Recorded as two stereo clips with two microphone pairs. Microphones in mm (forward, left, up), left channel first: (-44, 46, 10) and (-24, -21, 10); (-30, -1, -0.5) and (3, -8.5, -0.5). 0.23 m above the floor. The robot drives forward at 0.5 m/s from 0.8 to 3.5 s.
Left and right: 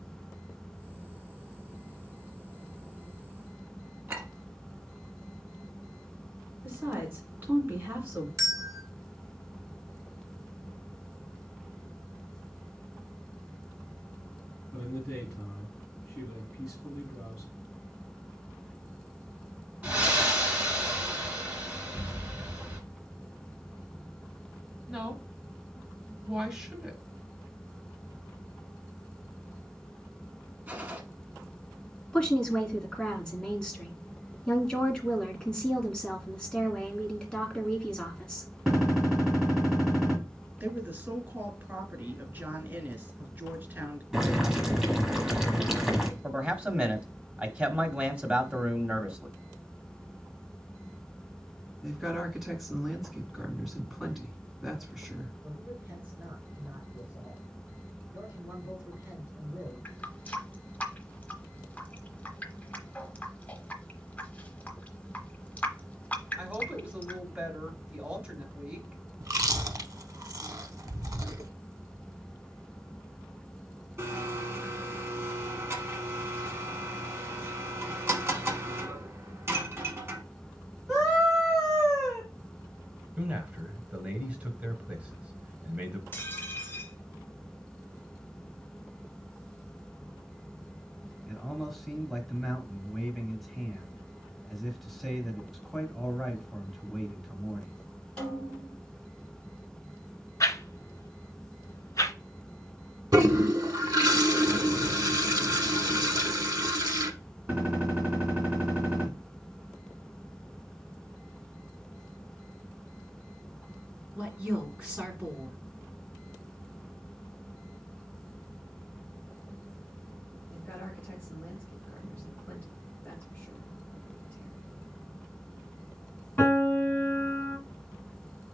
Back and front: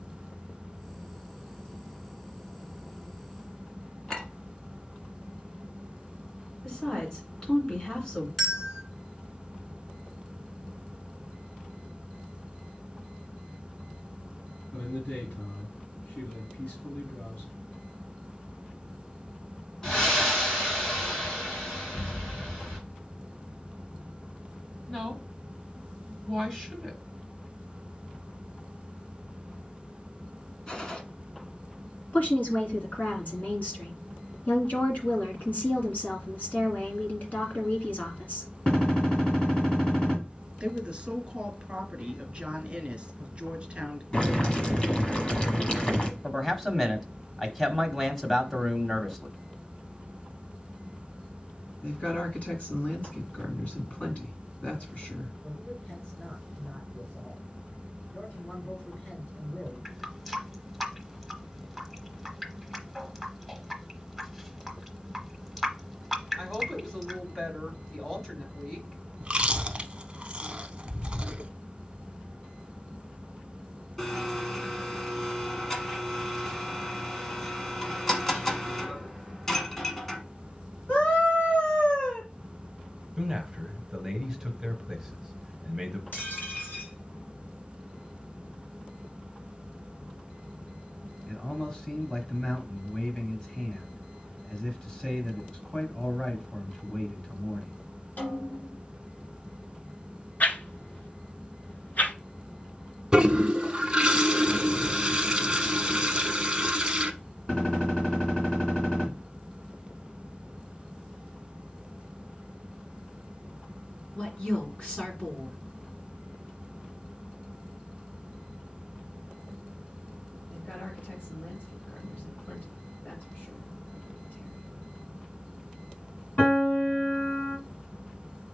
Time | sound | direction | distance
4.1 | a clink | 130° right | 1.8 m
6.6 | a woman speaking | 125° right | 2.5 m
8.4 | a bell | 105° right | 1.4 m
14.7 | a man speaking | 165° right | 2.5 m
19.8 | breathing | 135° right | 3 m
24.9 | a woman speaking | 140° right | 1.5 m
30.7 | a gunshot | 135° right | 1.0 m
32.1 | a woman speaking | 175° right | 2 m
38.7 | a gunshot | 150° right | 2.5 m
40.6 | a woman speaking | 50° right | 1.8 m
44.1 | boiling | 150° right | 1.3 m
46.2 | a man speaking | 120° right | 1.0 m
51.8 | a woman speaking | 160° right | 3 m
55.4 | a man speaking | 135° right | 3.5 m
59.9 | a running tap | 80° left | 0.8 m
66.4 | a woman speaking | 130° right | 1.7 m
69.2 | chewing | 70° right | 0.6 m
74.0 | a blender | 120° right | 0.9 m
80.9 | a scream | 160° right | 2 m
83.2 | a man speaking | 45° right | 1.1 m
86.1 | dishes clattering | 165° left | 2.5 m
91.3 | a man speaking | 165° right | 1.2 m
98.2 | a snare drum | 175° left | 2.5 m
100.4 | a whoosh | 140° left | 0.7 m
103.1 | a toilet flushing | 80° right | 0.8 m
107.5 | a gunshot | 135° right | 3 m
114.2 | a woman speaking | 140° right | 3 m
120.5 | a woman speaking | 170° left | 2.5 m
126.4 | a piano | 165° left | 2.5 m